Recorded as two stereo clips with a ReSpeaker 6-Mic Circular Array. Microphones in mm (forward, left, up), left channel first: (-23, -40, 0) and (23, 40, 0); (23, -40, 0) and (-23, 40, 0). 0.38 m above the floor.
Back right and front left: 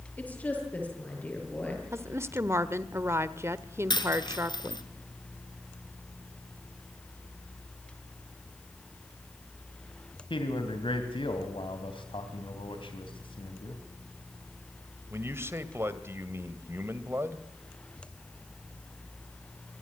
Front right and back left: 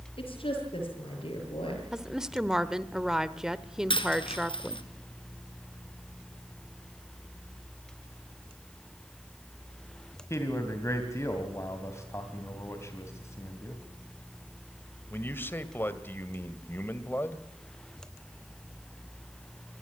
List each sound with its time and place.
0.2 s a woman speaking: 50° right, 8 m
1.9 s a woman speaking: 45° left, 1.1 m
3.9 s a dropped coin: 80° right, 1.9 m
10.3 s a man speaking: 115° right, 2.5 m
15.1 s a man speaking: straight ahead, 1.7 m